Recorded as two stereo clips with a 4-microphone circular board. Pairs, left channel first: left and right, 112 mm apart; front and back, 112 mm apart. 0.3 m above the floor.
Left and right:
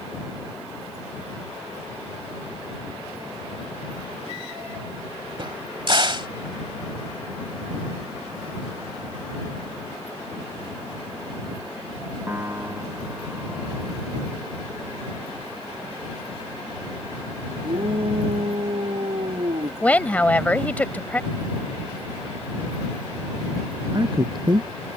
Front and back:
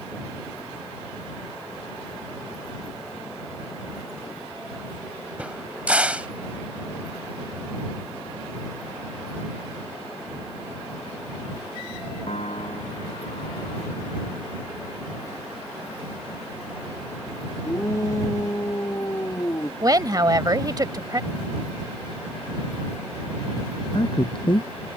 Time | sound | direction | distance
5.4 | a crack | 105° right | ?
12.3 | a piano | 20° right | ?
17.6 | a shout | 60° right | ?
19.8 | a woman speaking | 160° left | ?
23.9 | a man speaking | 40° right | ?